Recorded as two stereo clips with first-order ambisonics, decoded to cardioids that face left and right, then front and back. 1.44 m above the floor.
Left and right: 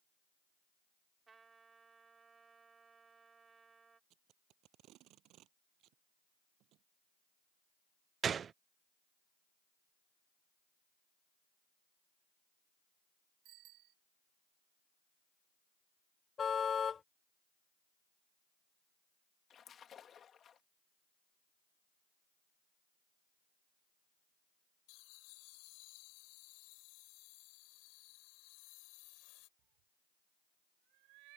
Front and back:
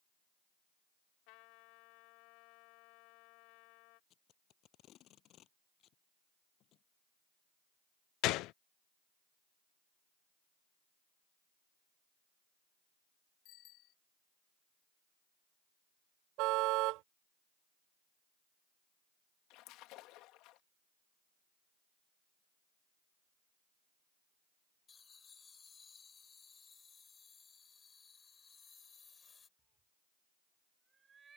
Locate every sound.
1.3 s a trumpet: 20° right
4.1 s tape being pulled: 50° right
8.2 s a gunshot: 25° right
13.4 s a bicycle bell: 50° right
16.4 s a car horn: 160° left
19.5 s a splash: 30° left
24.9 s laughter: 70° left
29.6 s a cat meowing: 110° right